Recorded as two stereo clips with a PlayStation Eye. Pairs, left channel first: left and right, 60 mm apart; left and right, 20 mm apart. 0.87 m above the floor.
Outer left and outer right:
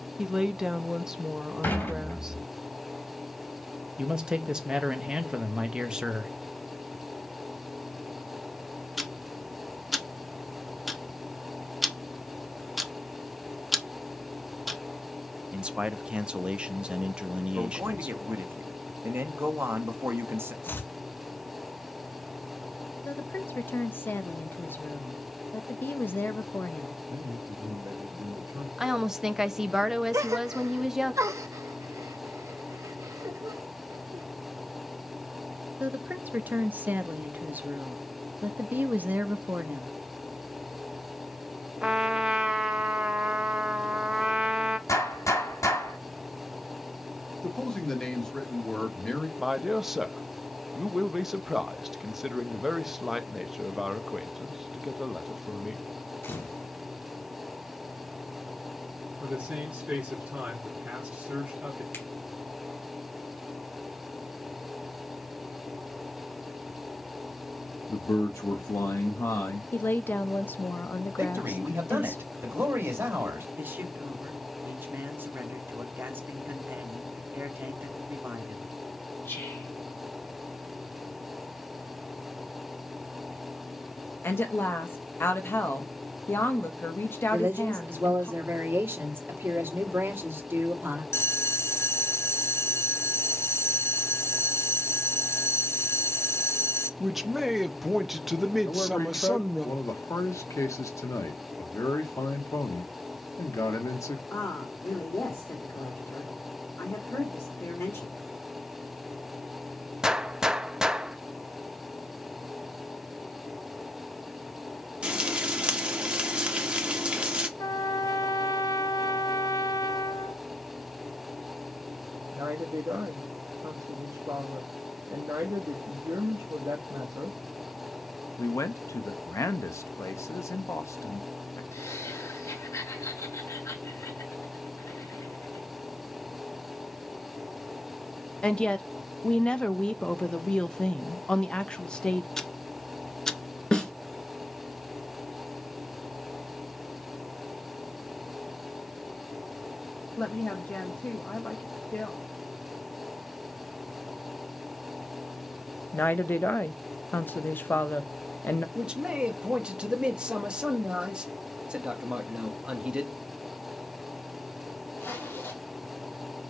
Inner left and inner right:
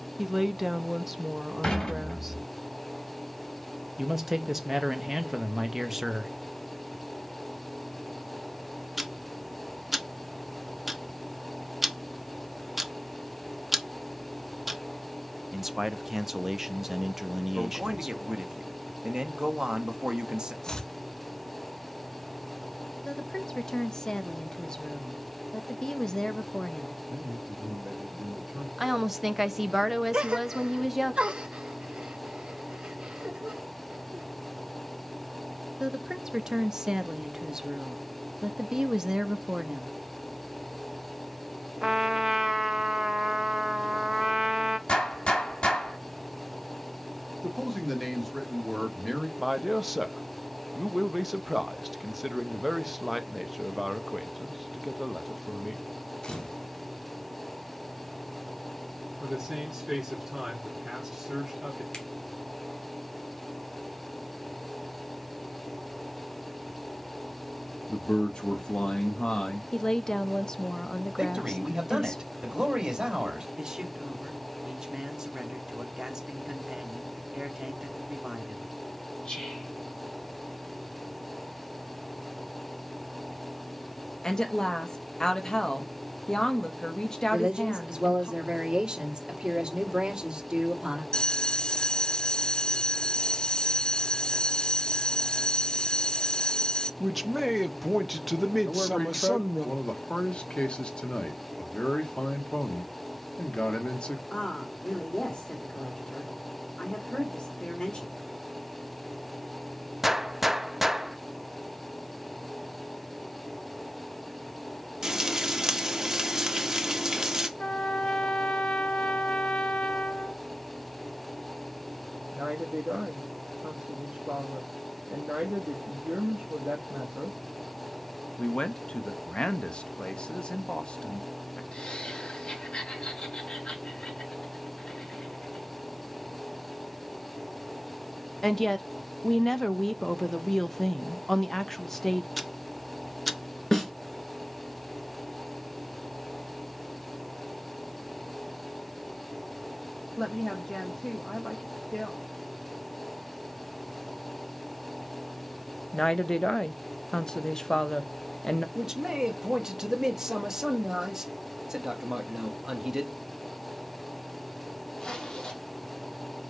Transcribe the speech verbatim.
He lay down once more on the grass. You must take this matter in hand for them, my dear sir. In spite of cancellations and interlineations. We're going to get rid of you, and then go on before you can say. So the prince returned sadly into his room, but the bee was there before him. I almost think I see Bardo as he was when he was young. So the prince returned sadly into his room, but the bee was there before him. Supposing the names written were Mary... My dear sir, you will be surprised, considering the very slight nature of our acquaintance, to get a letter from me. For the same space of time, the past surged up at you. The birds were flying high. He lay down once more on the grass. Victory, we have done it. The glory is ours. His shift over, each man surrendered to a gasping companion the air tank that would revive him. And at last, out of hell, the onlooker reached out his hand. Religions, as well as their variations, appear as new branches do upon a... Which may have pointed to the midsummer sun. One of the hardest cases tonight, a very fine pony, and got him into... Ah, really, yes, said the coadjutor. I have heard this affair mentioned. Neither did I, answered his father, and neither did the Germans for that matter. We went to the grandest places in Boston. And yet, we never weep over the real thing, on the actual stage. Let me have jam too, I like it still. Neither did I, answered his father, and... Which may have pointed to the midsummer sunrise, said Doctor Martineau, unheeded.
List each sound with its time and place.
0.2 s a woman speaking: 10° right (ahead or behind), 0.8 m
1.6 s dishes clattering: 40° left (ahead or behind), 3 m
4.0 s a man speaking: 15° right (ahead or behind), 1.1 m
9.0 s ticking: 5° right (ahead or behind), 0.9 m
15.5 s a man speaking: 15° right (ahead or behind), 0.6 m
17.6 s a man speaking: 40° right (ahead or behind), 1.3 m
20.6 s chopping: 40° left (ahead or behind), 0.6 m
23.1 s a woman speaking: 40° left (ahead or behind), 0.6 m
27.1 s a man speaking: 65° right (ahead or behind), 1.3 m
28.8 s a woman speaking: 10° right (ahead or behind), 0.7 m
30.1 s a gasp: 70° right (ahead or behind), 0.8 m
35.8 s a woman speaking: 30° right (ahead or behind), 0.9 m
41.8 s a trumpet: 15° right (ahead or behind), 1.0 m
44.9 s a gunshot: 70° left (ahead or behind), 2.5 m
47.4 s a man speaking: 10° left (ahead or behind), 1.4 m
49.4 s a man speaking: 5° right (ahead or behind), 0.8 m
56.2 s a camera shutter: 45° left (ahead or behind), 1.6 m
59.2 s a man speaking: 25° right (ahead or behind), 2.5 m
61.9 s a finger snap: 45° left (ahead or behind), 2.5 m
67.9 s a man speaking: 60° left (ahead or behind), 1.1 m
69.7 s a woman speaking: 35° left (ahead or behind), 0.6 m
71.2 s a man speaking: 45° right (ahead or behind), 3 m
73.6 s a man speaking: 35° right (ahead or behind), 1.7 m
79.2 s whispering: 45° left (ahead or behind), 3 m
84.2 s a woman speaking: 40° left (ahead or behind), 1.3 m
87.3 s a woman speaking: 45° right (ahead or behind), 1.6 m
91.1 s a bell: 50° left (ahead or behind), 0.5 m
97.0 s a man speaking: 5° right (ahead or behind), 0.9 m
98.7 s a man speaking: 65° left (ahead or behind), 1.3 m
104.3 s a woman speaking: 50° left (ahead or behind), 2.5 m
110.0 s a gunshot: 10° right (ahead or behind), 0.7 m
115.0 s frying: 20° right (ahead or behind), 1.5 m
117.6 s a trumpet: 80° left, 0.6 m
122.3 s a woman speaking: 60° right (ahead or behind), 0.9 m
128.4 s a man speaking: 60° left (ahead or behind), 0.8 m
131.7 s laughter: 60° left (ahead or behind), 1.6 m
138.4 s a woman speaking: 15° left (ahead or behind), 0.7 m
142.4 s ticking: 10° left (ahead or behind), 0.7 m
143.7 s a snare drum: 15° left (ahead or behind), 2.5 m
150.2 s a woman speaking: 25° left (ahead or behind), 0.8 m
155.9 s a woman speaking: 35° left (ahead or behind), 0.6 m
158.8 s a man speaking: 20° right (ahead or behind), 1.4 m
165.0 s a zipper: 45° left (ahead or behind), 2.5 m